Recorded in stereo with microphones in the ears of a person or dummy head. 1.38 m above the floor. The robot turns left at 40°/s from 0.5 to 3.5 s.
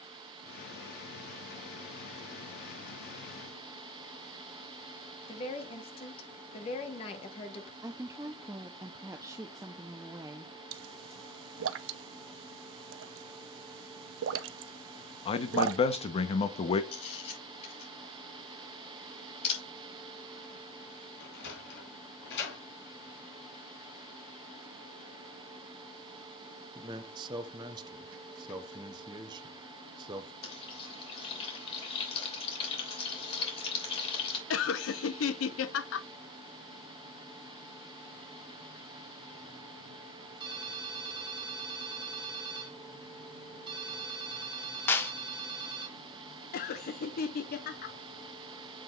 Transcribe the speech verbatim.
The very instant, the very night of her dep- I can try for it and perhaps shoot something on the way. I did my best to bring him up the way. Self-mastery, self-initiation, self... Yeah. Yeah.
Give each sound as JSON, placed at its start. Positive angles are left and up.
{"t": 5.3, "sound": "a woman speaking", "side_deg": 40, "distance_m": 1.4}
{"t": 7.8, "sound": "a woman speaking", "side_deg": -20, "distance_m": 0.5}
{"t": 10.7, "sound": "a pop", "side_deg": -85, "distance_m": 0.6}
{"t": 15.2, "sound": "a man speaking", "side_deg": 35, "distance_m": 0.9}
{"t": 16.9, "sound": "a camera shutter", "side_deg": 45, "distance_m": 4.5}
{"t": 21.2, "sound": "a sliding door", "side_deg": 75, "distance_m": 4.0}
{"t": 26.8, "sound": "a man speaking", "side_deg": -25, "distance_m": 0.9}
{"t": 30.4, "sound": "frying", "side_deg": 35, "distance_m": 2.5}
{"t": 34.5, "sound": "laughter", "side_deg": 85, "distance_m": 0.8}
{"t": 40.4, "sound": "a ringtone", "side_deg": -30, "distance_m": 2.5}
{"t": 44.9, "sound": "a clap", "side_deg": 15, "distance_m": 1.0}
{"t": 46.5, "sound": "laughter", "side_deg": 55, "distance_m": 0.5}